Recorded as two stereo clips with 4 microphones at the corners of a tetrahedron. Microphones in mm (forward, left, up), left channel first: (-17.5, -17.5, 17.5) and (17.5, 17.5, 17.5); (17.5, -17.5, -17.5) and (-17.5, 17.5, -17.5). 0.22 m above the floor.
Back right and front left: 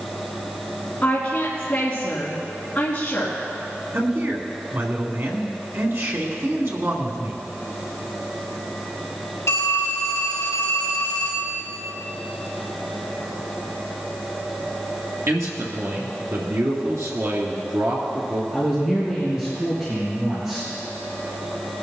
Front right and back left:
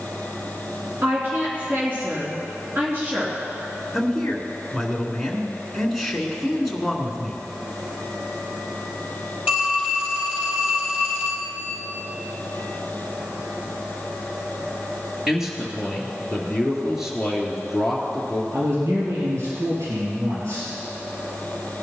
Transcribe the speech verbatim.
I can't say, sir. I'm sure. Come here, my little man, and shake hands along with me. Instantly, the beautiful slave dropped the book. I was nearly in the school team once.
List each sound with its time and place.
1.0 s a woman speaking: 165° left, 2.5 m
3.9 s a man speaking: 40° left, 2 m
9.5 s a phone ringing: 160° right, 3 m
15.3 s a man speaking: 50° left, 3 m
18.5 s a man speaking: 130° left, 4 m